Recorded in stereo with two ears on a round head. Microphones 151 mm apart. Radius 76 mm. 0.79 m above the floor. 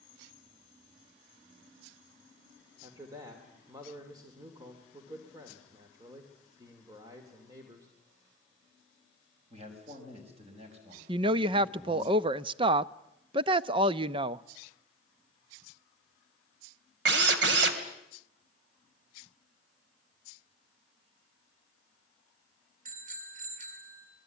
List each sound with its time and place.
2.8 s a man speaking: 20° right (ahead or behind), 2.5 m
9.5 s a man speaking: 35° right (ahead or behind), 6 m
11.1 s a woman speaking: 30° right (ahead or behind), 0.6 m
17.1 s a drill: 75° right (ahead or behind), 2.5 m
22.9 s a bicycle bell: 45° right (ahead or behind), 4 m